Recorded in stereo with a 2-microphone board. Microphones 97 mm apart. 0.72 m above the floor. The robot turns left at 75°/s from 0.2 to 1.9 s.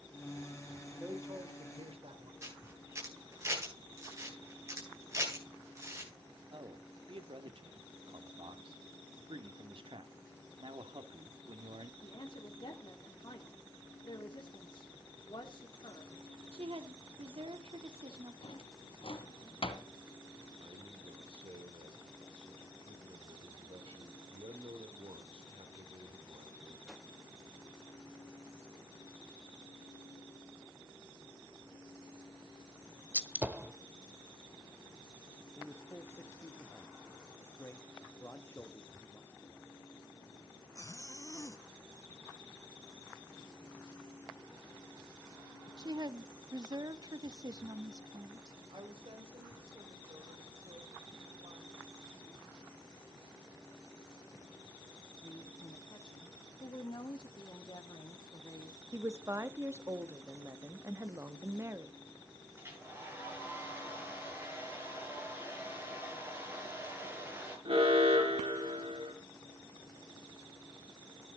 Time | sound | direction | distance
1.0 | a man speaking | 20° right | 2.5 m
2.4 | a camera shutter | 30° right (ahead or behind) | 9.5 m
6.5 | a man speaking | 65° right (ahead or behind) | 1.4 m
12.0 | a woman speaking | 55° left (ahead or behind) | 2 m
16.5 | a woman speaking | 70° right (ahead or behind) | 1.5 m
18.4 | a drawer | 65° left (ahead or behind) | 1.6 m
20.6 | a man speaking | 70° right (ahead or behind) | 2.5 m
26.9 | a whoosh | centre (ahead or behind) | 1.5 m
33.1 | a gunshot | 15° right (ahead or behind) | 1.0 m
35.6 | a man speaking | 30° left (ahead or behind) | 0.9 m
40.8 | a zipper | 35° left (ahead or behind) | 0.6 m
45.8 | a woman speaking | 45° right (ahead or behind) | 0.7 m
48.7 | a woman speaking | 65° right (ahead or behind) | 3.5 m
55.2 | a woman speaking | 50° left (ahead or behind) | 1.4 m
58.9 | a woman speaking | 30° right (ahead or behind) | 0.8 m
62.6 | a hair dryer | 25° right (ahead or behind) | 7.5 m
67.7 | an alarm | 70° right (ahead or behind) | 3 m